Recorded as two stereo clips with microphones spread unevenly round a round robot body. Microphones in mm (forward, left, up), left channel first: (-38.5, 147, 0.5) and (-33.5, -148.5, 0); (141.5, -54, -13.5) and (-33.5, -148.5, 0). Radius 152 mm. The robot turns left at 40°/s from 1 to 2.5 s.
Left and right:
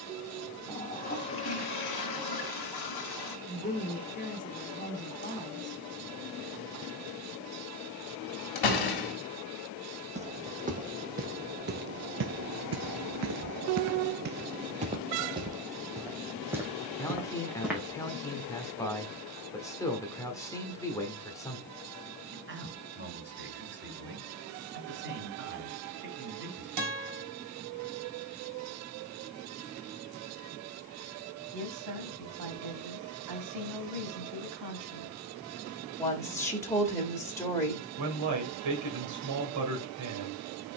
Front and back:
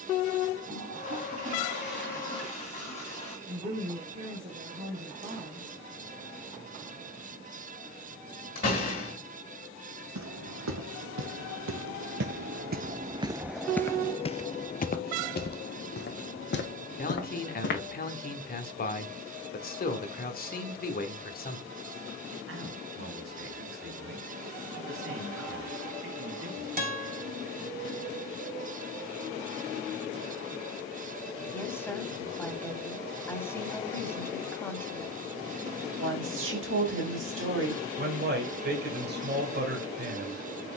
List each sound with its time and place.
0.7 s a toilet flushing: 155° left, 1.8 m; by 3.4 s 95° left, 1.8 m
3.5 s a woman speaking: 150° left, 1.2 m
8.6 s a door slam: 90° left, 2.5 m
10.2 s footsteps: 160° right, 1.9 m; by 18.0 s straight ahead, 2.5 m
17.0 s a man speaking: 15° left, 1.3 m
22.3 s a man speaking: 140° right, 3.5 m
26.8 s a guitar: 110° right, 3.5 m
31.5 s a woman speaking: 50° right, 3 m
36.0 s a woman speaking: 170° left, 1.6 m
38.0 s a man speaking: 115° right, 2 m